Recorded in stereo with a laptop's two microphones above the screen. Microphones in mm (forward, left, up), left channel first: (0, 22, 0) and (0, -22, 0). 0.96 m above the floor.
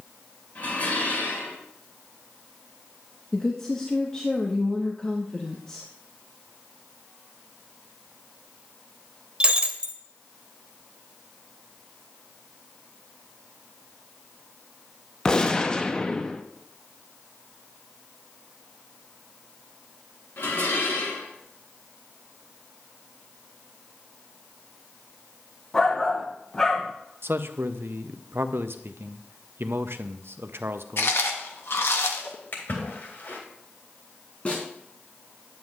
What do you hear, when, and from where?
0.6 s dishes clattering: 45° left (ahead or behind), 3.5 m
3.3 s a woman speaking: 15° left (ahead or behind), 1.1 m
9.4 s breaking glass: 25° right (ahead or behind), 0.7 m
15.2 s a gunshot: 15° left (ahead or behind), 0.6 m
20.4 s dishes clattering: 75° left (ahead or behind), 1.4 m
25.7 s a shout: 10° left (ahead or behind), 0.5 m
27.2 s a man speaking: 70° right (ahead or behind), 0.5 m
31.0 s chewing: 75° left (ahead or behind), 0.9 m
32.5 s a splash: 60° left (ahead or behind), 2 m
34.5 s a snare drum: 30° left (ahead or behind), 3.5 m